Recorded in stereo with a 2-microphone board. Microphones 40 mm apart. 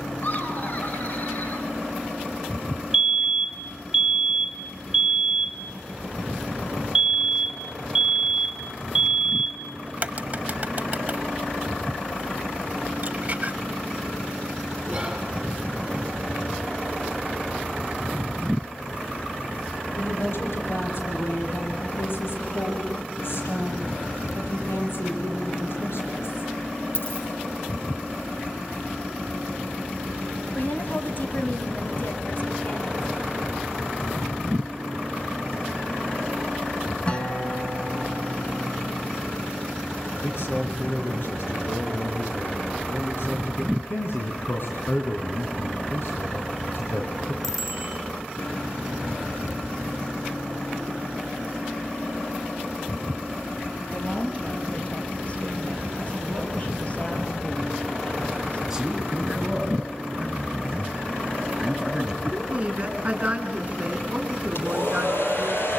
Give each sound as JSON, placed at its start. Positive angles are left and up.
{"t": 0.2, "sound": "laughter", "side_deg": 45, "distance_m": 4.5}
{"t": 2.9, "sound": "a fire alarm", "side_deg": -15, "distance_m": 2.5}
{"t": 9.9, "sound": "a crack", "side_deg": -40, "distance_m": 0.8}
{"t": 14.9, "sound": "whispering", "side_deg": -15, "distance_m": 4.0}
{"t": 20.0, "sound": "a woman speaking", "side_deg": 65, "distance_m": 8.5}
{"t": 26.9, "sound": "a dropped coin", "side_deg": 45, "distance_m": 9.5}
{"t": 30.6, "sound": "a woman speaking", "side_deg": 50, "distance_m": 1.7}
{"t": 37.1, "sound": "a guitar", "side_deg": 25, "distance_m": 1.9}
{"t": 40.2, "sound": "a man speaking", "side_deg": 75, "distance_m": 4.5}
{"t": 43.7, "sound": "a man speaking", "side_deg": 65, "distance_m": 3.0}
{"t": 47.4, "sound": "a bicycle bell", "side_deg": 10, "distance_m": 9.0}
{"t": 53.9, "sound": "a woman speaking", "side_deg": 30, "distance_m": 5.0}
{"t": 58.7, "sound": "a man speaking", "side_deg": 0, "distance_m": 3.5}
{"t": 62.2, "sound": "a woman speaking", "side_deg": -35, "distance_m": 3.0}
{"t": 64.5, "sound": "a hair dryer", "side_deg": 65, "distance_m": 5.5}